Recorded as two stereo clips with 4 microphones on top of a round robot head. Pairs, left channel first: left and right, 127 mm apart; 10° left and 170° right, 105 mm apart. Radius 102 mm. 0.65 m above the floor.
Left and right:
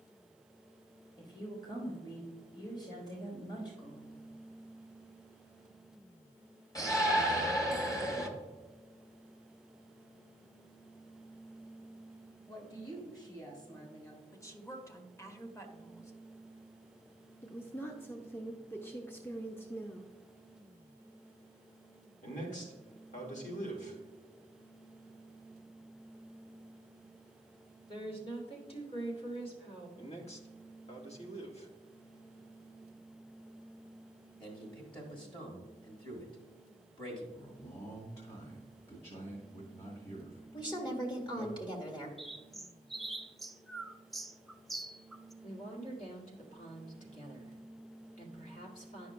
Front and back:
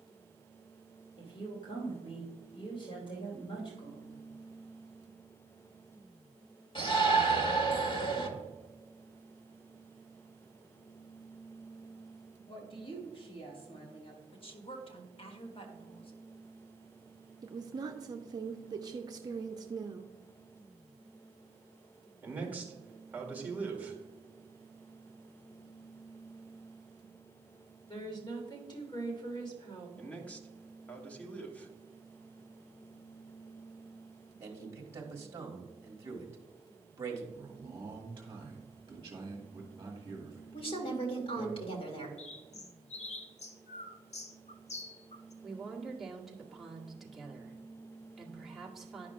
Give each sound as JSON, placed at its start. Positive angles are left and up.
{"t": 1.2, "sound": "a woman speaking", "azimuth_deg": 40, "distance_m": 3.0}
{"t": 6.8, "sound": "a shout", "azimuth_deg": 30, "distance_m": 2.0}
{"t": 12.5, "sound": "a woman speaking", "azimuth_deg": 35, "distance_m": 3.5}
{"t": 14.3, "sound": "a woman speaking", "azimuth_deg": 25, "distance_m": 1.5}
{"t": 17.4, "sound": "a woman speaking", "azimuth_deg": 155, "distance_m": 0.6}
{"t": 22.2, "sound": "a man speaking", "azimuth_deg": 115, "distance_m": 2.0}
{"t": 27.9, "sound": "a woman speaking", "azimuth_deg": 50, "distance_m": 3.0}
{"t": 30.0, "sound": "a man speaking", "azimuth_deg": 80, "distance_m": 1.6}
{"t": 34.4, "sound": "a man speaking", "azimuth_deg": 130, "distance_m": 1.7}
{"t": 37.3, "sound": "a man speaking", "azimuth_deg": 135, "distance_m": 1.9}
{"t": 40.5, "sound": "a woman speaking", "azimuth_deg": 35, "distance_m": 2.0}
{"t": 42.2, "sound": "a bird", "azimuth_deg": 0, "distance_m": 0.5}
{"t": 45.4, "sound": "a woman speaking", "azimuth_deg": 100, "distance_m": 2.0}